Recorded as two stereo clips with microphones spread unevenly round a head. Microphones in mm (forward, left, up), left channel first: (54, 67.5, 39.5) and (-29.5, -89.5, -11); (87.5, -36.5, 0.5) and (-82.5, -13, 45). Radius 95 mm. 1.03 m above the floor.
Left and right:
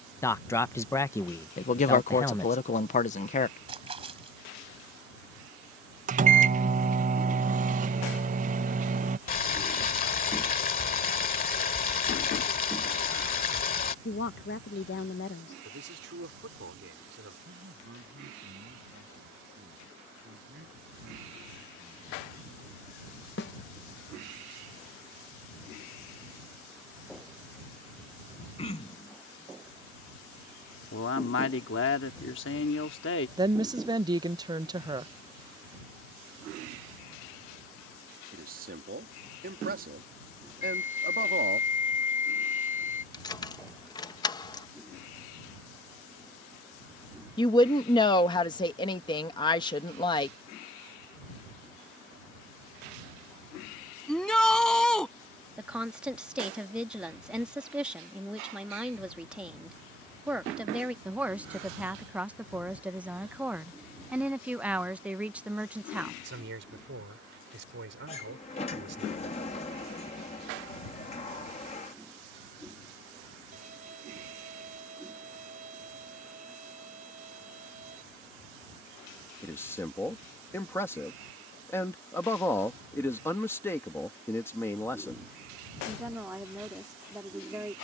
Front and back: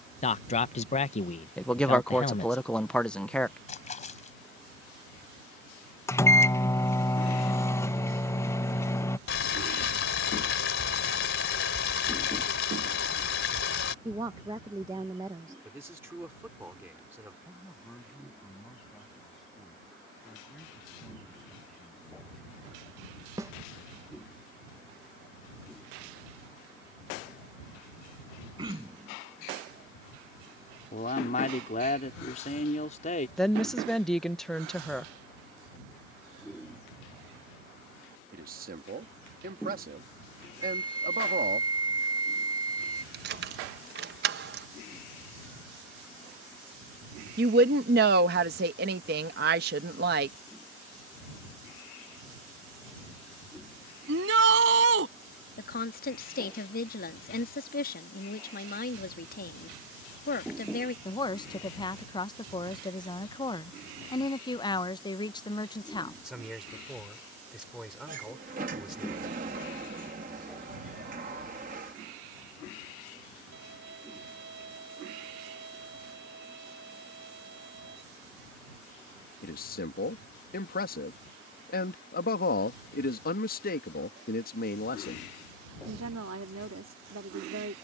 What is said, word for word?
Doc dropped his bracky weed. It will give our courts a political and partisan character. He walked rapidly down the meadows. But this is true of football games and of Well, I'm mighty glad if you're saying you'll stay. Then Missus Van Degen turned to her. She is simple, impressive, and, above all, you wouldn't know how to say anything I shouldn't like. No! The constant state of vigilance and suspicion in which my mind was retained worked a very... The horse took a path across the forest of his own accord, and in a few hours they reached the merchant's house. Some years before, this boy's uncle was dead. It is simple, impressive, and, above all, it is unmistakable in its main lesson. In general, I have noticed that it is very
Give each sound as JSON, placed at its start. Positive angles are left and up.
{"t": 0.2, "sound": "a man speaking", "azimuth_deg": -20}
{"t": 1.6, "sound": "a man speaking", "azimuth_deg": 35}
{"t": 3.7, "sound": "a splash", "azimuth_deg": -60}
{"t": 6.1, "sound": "a microwave", "azimuth_deg": -80}
{"t": 9.3, "sound": "boiling", "azimuth_deg": 20}
{"t": 14.1, "sound": "a woman speaking", "azimuth_deg": 95}
{"t": 15.7, "sound": "a man speaking", "azimuth_deg": -110}
{"t": 17.4, "sound": "a man speaking", "azimuth_deg": -100}
{"t": 23.4, "sound": "a snare drum", "azimuth_deg": 95}
{"t": 28.6, "sound": "throat clearing", "azimuth_deg": 110}
{"t": 30.9, "sound": "a man speaking", "azimuth_deg": 45}
{"t": 33.4, "sound": "a woman speaking", "azimuth_deg": -80}
{"t": 38.3, "sound": "a man speaking", "azimuth_deg": -150}
{"t": 40.6, "sound": "a flute", "azimuth_deg": 105}
{"t": 43.1, "sound": "keys jangling", "azimuth_deg": 135}
{"t": 47.4, "sound": "a woman speaking", "azimuth_deg": 135}
{"t": 54.1, "sound": "a shout", "azimuth_deg": 145}
{"t": 55.6, "sound": "a woman speaking", "azimuth_deg": -35}
{"t": 61.0, "sound": "a woman speaking", "azimuth_deg": -50}
{"t": 66.2, "sound": "a man speaking", "azimuth_deg": -100}
{"t": 68.1, "sound": "a sliding door", "azimuth_deg": 125}
{"t": 73.5, "sound": "a violin", "azimuth_deg": -170}
{"t": 79.4, "sound": "a man speaking", "azimuth_deg": -20}
{"t": 85.8, "sound": "a woman speaking", "azimuth_deg": 160}